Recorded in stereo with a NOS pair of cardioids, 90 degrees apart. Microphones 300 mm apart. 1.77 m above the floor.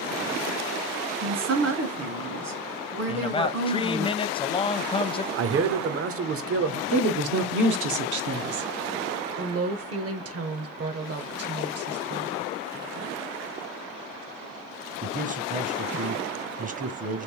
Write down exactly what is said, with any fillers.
And some other families, where in they about were three open, minutes along comes a... I heard that the master was killed. David was not used to such things. The low feeling tones bottled up to Moses' heart. The kids across the street, Mister Fridge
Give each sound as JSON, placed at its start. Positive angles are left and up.
{"t": 1.2, "sound": "a woman speaking", "azimuth_deg": -55, "distance_m": 1.5}
{"t": 3.1, "sound": "a man speaking", "azimuth_deg": 15, "distance_m": 0.6}
{"t": 5.3, "sound": "a man speaking", "azimuth_deg": -45, "distance_m": 0.7}
{"t": 6.9, "sound": "a woman speaking", "azimuth_deg": -70, "distance_m": 1.0}
{"t": 9.4, "sound": "a woman speaking", "azimuth_deg": -50, "distance_m": 0.9}
{"t": 15.0, "sound": "a man speaking", "azimuth_deg": -25, "distance_m": 0.8}